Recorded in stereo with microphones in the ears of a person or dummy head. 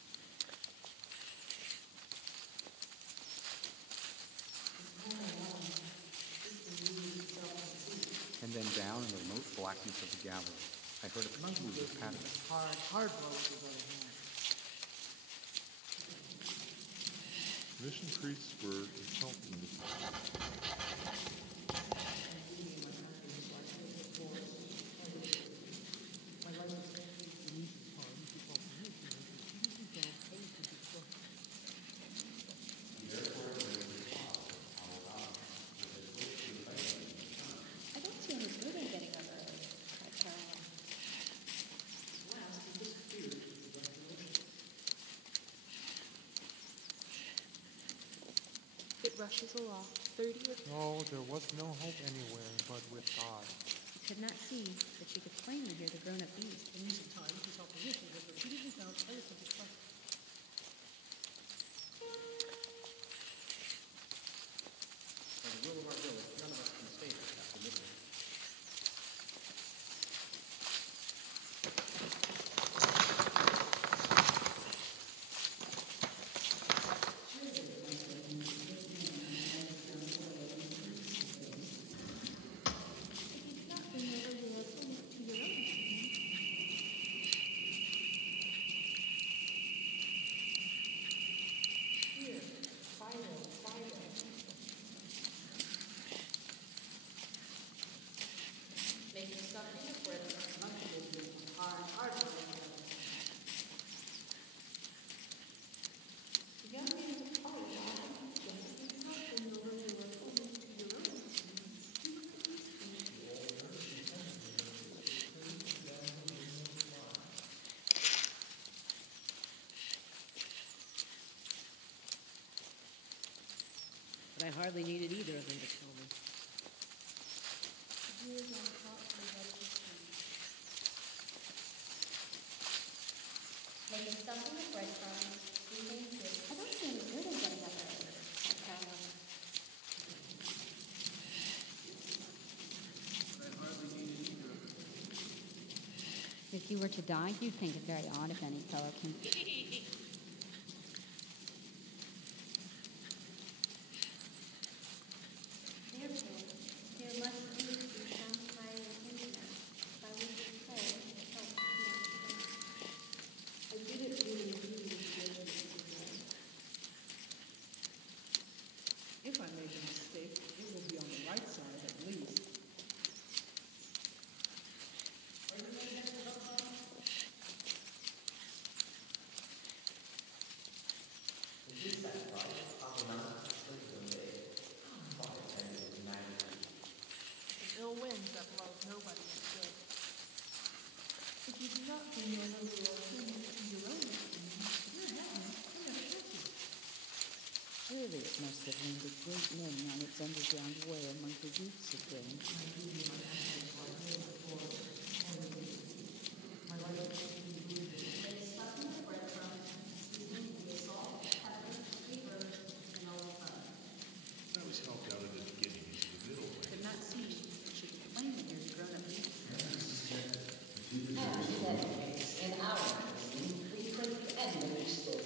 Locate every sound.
4.8 s a woman speaking: 65° right (ahead or behind), 5 m
8.4 s a man speaking: centre (ahead or behind), 0.9 m
11.3 s a woman speaking: 70° right (ahead or behind), 1.6 m
17.8 s a man speaking: centre (ahead or behind), 0.5 m
19.8 s writing: 5° right (ahead or behind), 1.6 m
22.2 s a woman speaking: 40° left (ahead or behind), 3 m
27.4 s a man speaking: 35° left (ahead or behind), 0.7 m
33.0 s a man speaking: 30° left (ahead or behind), 6.5 m
37.9 s a woman speaking: 40° right (ahead or behind), 2.5 m
42.1 s a man speaking: 50° left (ahead or behind), 3.5 m
49.0 s a woman speaking: 20° right (ahead or behind), 0.7 m
50.6 s a man speaking: 20° right (ahead or behind), 0.7 m
53.9 s a woman speaking: 45° left (ahead or behind), 0.9 m
56.7 s a man speaking: 35° right (ahead or behind), 2.5 m
62.0 s a piano: 40° left (ahead or behind), 3.5 m
65.4 s a man speaking: 60° right (ahead or behind), 2 m
71.6 s crumpling: 55° right (ahead or behind), 0.7 m
77.2 s a woman speaking: 65° right (ahead or behind), 9.5 m
81.9 s a drawer: 70° left (ahead or behind), 1.2 m
83.3 s a woman speaking: 50° left (ahead or behind), 1.7 m
85.3 s an alarm: 40° right (ahead or behind), 5 m
92.2 s a woman speaking: 10° left (ahead or behind), 5 m
99.1 s a woman speaking: 5° left (ahead or behind), 5 m
100.5 s a woman speaking: 70° right (ahead or behind), 5 m
106.6 s a woman speaking: 35° left (ahead or behind), 4 m
108.7 s a woman speaking: 65° left (ahead or behind), 3 m
113.1 s a man speaking: 45° left (ahead or behind), 5 m
117.9 s crumpling: 45° left (ahead or behind), 0.6 m
124.4 s a woman speaking: 40° left (ahead or behind), 0.6 m
128.1 s a woman speaking: 30° right (ahead or behind), 2.5 m
133.9 s a woman speaking: 10° right (ahead or behind), 5 m
136.5 s a woman speaking: 15° left (ahead or behind), 2.5 m
143.3 s a woman speaking: 70° left (ahead or behind), 2.5 m
146.5 s a woman speaking: 40° left (ahead or behind), 0.5 m
149.2 s a giggle: 40° left (ahead or behind), 1.2 m
155.8 s a woman speaking: centre (ahead or behind), 2.5 m
161.6 s a bell: 30° left (ahead or behind), 3 m
163.7 s a woman speaking: 45° left (ahead or behind), 3.5 m
169.2 s a woman speaking: 40° right (ahead or behind), 2.0 m
175.5 s a man speaking: 40° left (ahead or behind), 6 m
181.7 s a man speaking: 30° left (ahead or behind), 7 m
187.5 s a woman speaking: 10° right (ahead or behind), 2.0 m
191.5 s a woman speaking: 55° right (ahead or behind), 3 m
194.9 s a man speaking: 65° left (ahead or behind), 1.6 m
197.8 s a woman speaking: 20° left (ahead or behind), 0.8 m
202.5 s a woman speaking: centre (ahead or behind), 8.5 m
208.2 s a woman speaking: 90° right, 10 m
214.5 s a man speaking: 55° right (ahead or behind), 3.5 m
216.5 s a woman speaking: 80° right, 3 m
219.4 s a man speaking: 90° left, 9 m
221.2 s a man speaking: 30° right (ahead or behind), 7 m